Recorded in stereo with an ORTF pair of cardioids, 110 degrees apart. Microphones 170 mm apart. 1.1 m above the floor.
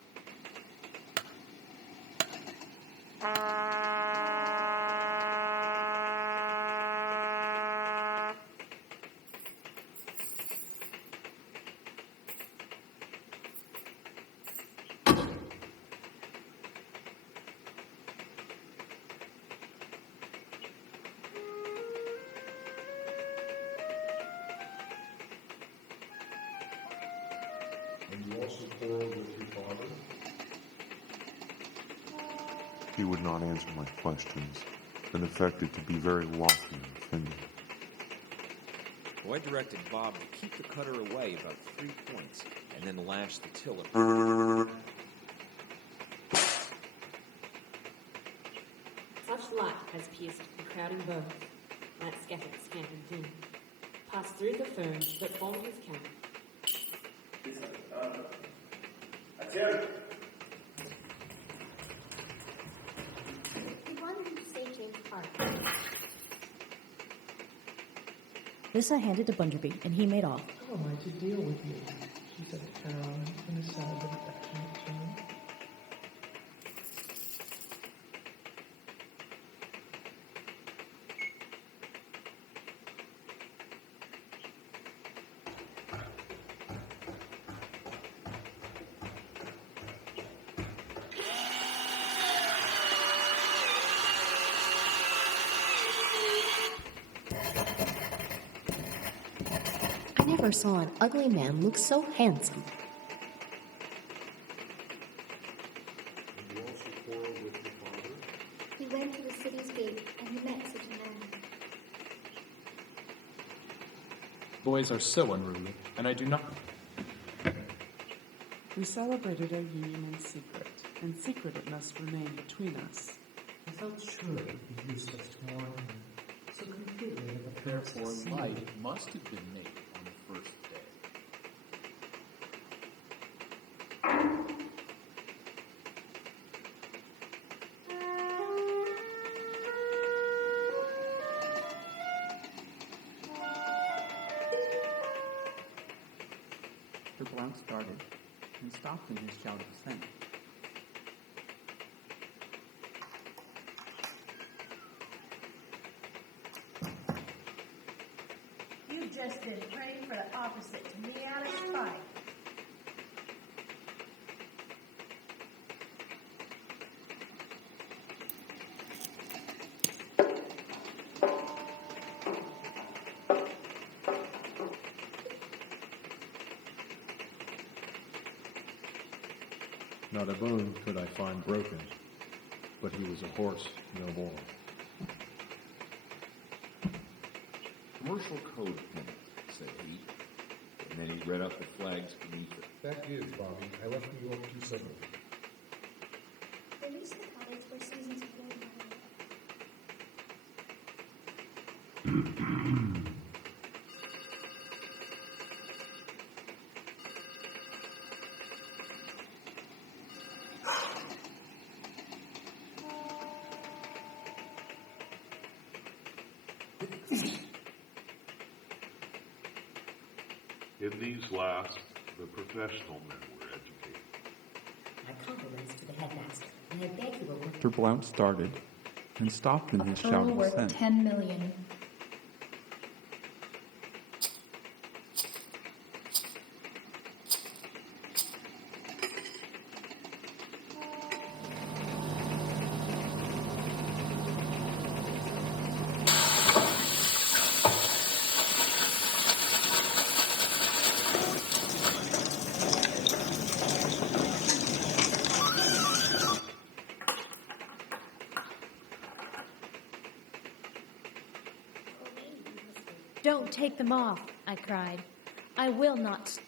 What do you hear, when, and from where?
1.2 s a clunk: 60° right, 0.7 m
3.2 s a trumpet: 15° right, 0.5 m
9.3 s keys jangling: 30° right, 2.5 m
15.1 s a door slam: 65° left, 2.5 m
21.3 s a flute: 60° left, 1.2 m
28.1 s a man speaking: 45° left, 4.5 m
33.0 s a man speaking: 20° left, 0.6 m
36.5 s dishes clattering: 55° left, 0.6 m
39.2 s a man speaking: 60° right, 0.8 m
43.9 s typing on a keyboard: 20° left, 1.0 m
46.3 s a crack: 70° left, 0.9 m
49.2 s a woman speaking: 40° right, 4 m
55.0 s a clink: 30° left, 7 m
57.5 s running footsteps: 15° right, 6.5 m
63.9 s a woman speaking: 25° left, 4 m
65.4 s breaking glass: 10° right, 6.5 m
68.7 s a woman speaking: 50° right, 0.6 m
70.6 s a woman speaking: 5° left, 4.5 m
76.6 s a dropped coin: 50° left, 2 m
81.1 s a microwave: straight ahead, 1.4 m
85.5 s running footsteps: 25° left, 8 m
91.1 s a drill: 40° right, 3 m
96.8 s writing: 60° left, 1.8 m
100.2 s a woman speaking: 55° right, 0.9 m
106.3 s a man speaking: 15° right, 3 m
108.8 s a woman speaking: 55° right, 3.5 m
114.6 s a man speaking: 30° left, 1.3 m
116.5 s a drawer: 5° right, 1.4 m
118.8 s a woman speaking: 35° right, 1.2 m
123.7 s a woman speaking: 20° right, 9 m
127.7 s a man speaking: 25° right, 1.7 m
134.0 s a clunk: 65° left, 2.5 m
137.9 s a flute: 50° right, 2.5 m
144.5 s a cowbell: 15° right, 9 m
147.2 s a man speaking: 65° right, 1.1 m
153.0 s a squeak: 20° right, 1.0 m
158.9 s a woman speaking: 20° right, 7 m
161.4 s a violin: 50° right, 3 m
168.3 s scissors: 40° right, 0.9 m
170.2 s a snare drum: 55° left, 1.0 m
175.2 s a cowbell: 40° right, 5 m
180.1 s a man speaking: 30° left, 0.9 m
185.0 s a whoosh: 10° left, 1.5 m
188.0 s a man speaking: 25° left, 1.3 m
192.8 s a man speaking: 55° right, 4 m
196.8 s a woman speaking: 20° right, 5.5 m
202.0 s throat clearing: 40° right, 2 m
203.9 s a ringtone: 60° left, 9 m
210.6 s breathing: 15° left, 7 m
216.8 s a sneeze: 20° left, 3 m
220.8 s a man speaking: 10° right, 3 m
225.0 s a woman speaking: 50° left, 5 m
227.6 s a man speaking: 50° right, 0.7 m
229.8 s a woman speaking: 60° left, 2.5 m
234.2 s a rattle: 30° right, 0.5 m
239.0 s cutlery clinking: 60° right, 1.9 m
241.3 s a rattle: 30° right, 7.5 m
246.1 s frying: 30° left, 1.8 m
251.1 s knocking: 45° left, 0.5 m
255.4 s a doorbell: 15° left, 1.6 m
261.9 s a woman speaking: 35° left, 5 m
263.2 s a woman speaking: 60° left, 0.8 m